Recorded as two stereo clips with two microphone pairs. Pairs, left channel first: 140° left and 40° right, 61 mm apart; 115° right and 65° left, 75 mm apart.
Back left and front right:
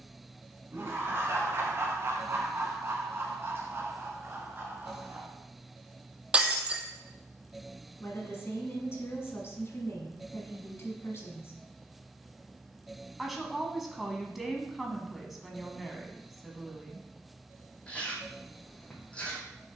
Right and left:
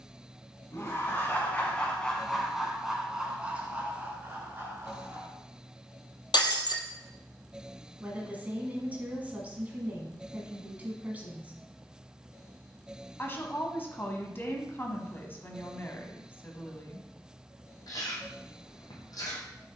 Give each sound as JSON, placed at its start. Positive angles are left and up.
{"t": 0.7, "sound": "laughter", "azimuth_deg": -70, "distance_m": 1.6}
{"t": 6.3, "sound": "breaking glass", "azimuth_deg": -105, "distance_m": 0.9}
{"t": 8.0, "sound": "a woman speaking", "azimuth_deg": 130, "distance_m": 1.6}
{"t": 13.2, "sound": "a woman speaking", "azimuth_deg": -120, "distance_m": 1.2}
{"t": 17.9, "sound": "chewing", "azimuth_deg": -150, "distance_m": 2.0}